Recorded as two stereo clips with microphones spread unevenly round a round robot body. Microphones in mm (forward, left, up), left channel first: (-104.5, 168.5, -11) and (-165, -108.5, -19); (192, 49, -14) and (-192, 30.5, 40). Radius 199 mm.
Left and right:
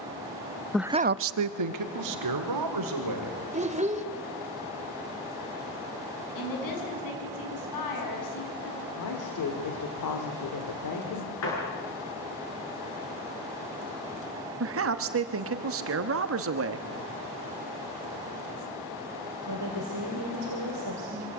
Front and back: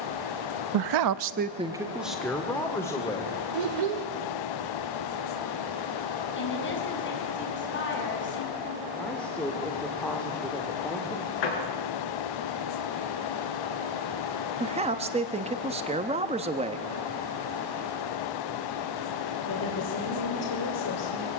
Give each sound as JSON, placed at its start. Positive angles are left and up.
{"t": 0.7, "sound": "a man speaking", "azimuth_deg": 165, "distance_m": 0.6}
{"t": 3.5, "sound": "a child speaking", "azimuth_deg": -170, "distance_m": 2.5}
{"t": 6.3, "sound": "a woman speaking", "azimuth_deg": 65, "distance_m": 6.0}
{"t": 8.9, "sound": "a woman speaking", "azimuth_deg": 90, "distance_m": 2.5}
{"t": 11.4, "sound": "a door slam", "azimuth_deg": 25, "distance_m": 8.0}
{"t": 14.6, "sound": "a man speaking", "azimuth_deg": -100, "distance_m": 1.2}
{"t": 19.4, "sound": "a woman speaking", "azimuth_deg": -50, "distance_m": 2.5}